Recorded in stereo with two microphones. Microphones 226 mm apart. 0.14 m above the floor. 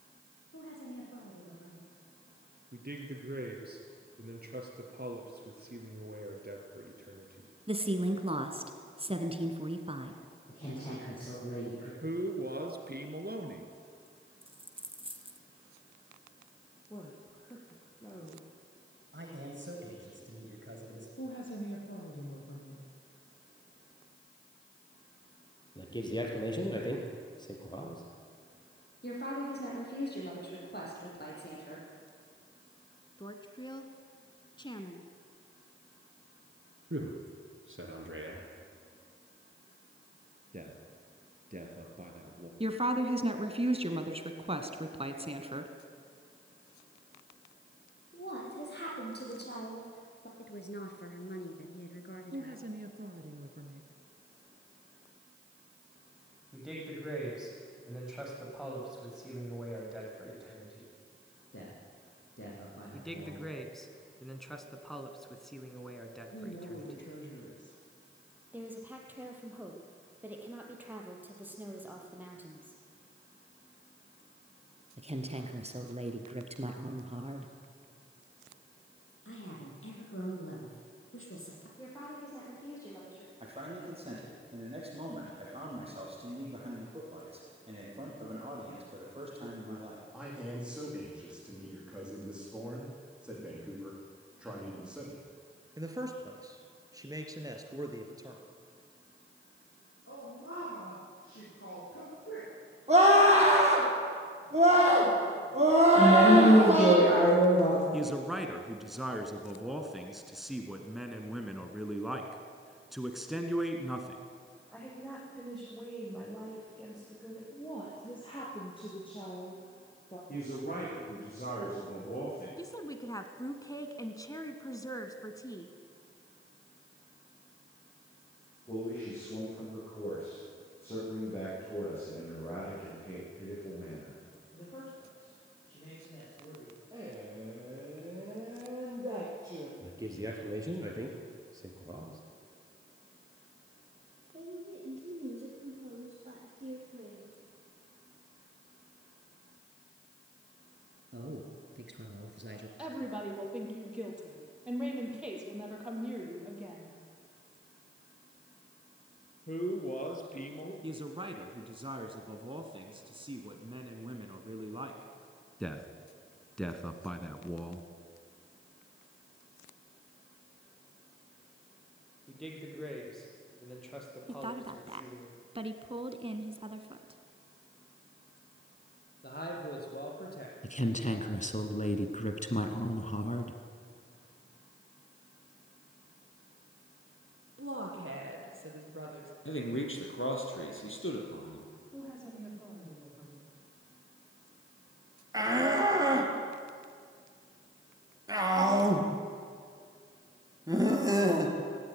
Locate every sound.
0.5 s a woman speaking: 80° left, 9 m
2.7 s a man speaking: 45° right (ahead or behind), 3 m
7.7 s a woman speaking: 25° right (ahead or behind), 1.9 m
10.5 s a woman speaking: 25° left (ahead or behind), 9.5 m
12.0 s a man speaking: 50° right (ahead or behind), 2.5 m
14.4 s a dropped coin: 25° right (ahead or behind), 1.5 m
16.9 s a woman speaking: 10° left (ahead or behind), 3.5 m
19.1 s a man speaking: 55° right (ahead or behind), 7.5 m
21.2 s a woman speaking: 60° left (ahead or behind), 4.5 m
25.8 s a man speaking: 20° left (ahead or behind), 3.5 m
29.0 s a woman speaking: 50° left (ahead or behind), 6.5 m
33.2 s a woman speaking: 20° left (ahead or behind), 1.3 m
36.9 s a man speaking: 65° right (ahead or behind), 3.5 m
40.5 s a man speaking: 40° right (ahead or behind), 2.5 m
42.6 s a woman speaking: 30° right (ahead or behind), 1.7 m
48.1 s a woman speaking: 50° left (ahead or behind), 6.5 m
50.4 s a woman speaking: 55° left (ahead or behind), 2.5 m
52.3 s a woman speaking: 45° right (ahead or behind), 2 m
56.5 s a man speaking: centre (ahead or behind), 7.5 m
61.5 s a man speaking: 75° left (ahead or behind), 5.5 m
62.9 s a man speaking: centre (ahead or behind), 1.7 m
66.3 s a woman speaking: 60° left (ahead or behind), 4.5 m
68.5 s a woman speaking: 10° right (ahead or behind), 3.5 m
75.0 s a woman speaking: 30° right (ahead or behind), 2.5 m
79.2 s a woman speaking: 75° left (ahead or behind), 6 m
81.8 s a woman speaking: 15° left (ahead or behind), 5.5 m
83.4 s a man speaking: 30° right (ahead or behind), 6.5 m
90.1 s a man speaking: 5° right (ahead or behind), 7.5 m
95.8 s a man speaking: 15° right (ahead or behind), 2.5 m
100.1 s a woman speaking: 75° left (ahead or behind), 8.5 m
102.9 s a scream: 30° right (ahead or behind), 7.5 m
106.0 s a woman speaking: 20° left (ahead or behind), 8.5 m
107.9 s a man speaking: centre (ahead or behind), 1.6 m
114.7 s a woman speaking: centre (ahead or behind), 8 m
117.5 s a woman speaking: 25° left (ahead or behind), 4 m
120.3 s a man speaking: 45° left (ahead or behind), 7.5 m
122.6 s a woman speaking: 15° left (ahead or behind), 1.4 m
128.7 s a man speaking: 30° left (ahead or behind), 9.5 m
134.5 s a man speaking: 30° left (ahead or behind), 9 m
136.9 s a man speaking: 15° right (ahead or behind), 5 m
139.8 s a man speaking: 15° right (ahead or behind), 2.5 m
144.3 s a woman speaking: 30° right (ahead or behind), 6 m
151.1 s a man speaking: 55° right (ahead or behind), 2.5 m
152.8 s a woman speaking: 5° right (ahead or behind), 4 m
159.5 s a man speaking: 40° left (ahead or behind), 3 m
160.8 s a man speaking: 25° right (ahead or behind), 1.5 m
165.6 s a man speaking: 5° left (ahead or behind), 1.3 m
172.3 s a man speaking: centre (ahead or behind), 4.5 m
174.3 s a woman speaking: 25° right (ahead or behind), 1.2 m
179.2 s a man speaking: 50° left (ahead or behind), 4 m
180.6 s a woman speaking: 35° left (ahead or behind), 1.5 m
187.6 s a woman speaking: 75° right (ahead or behind), 3.5 m
189.4 s a man speaking: 70° left (ahead or behind), 3.5 m
191.9 s a woman speaking: 5° left (ahead or behind), 7.5 m
195.3 s a shout: 15° right (ahead or behind), 3 m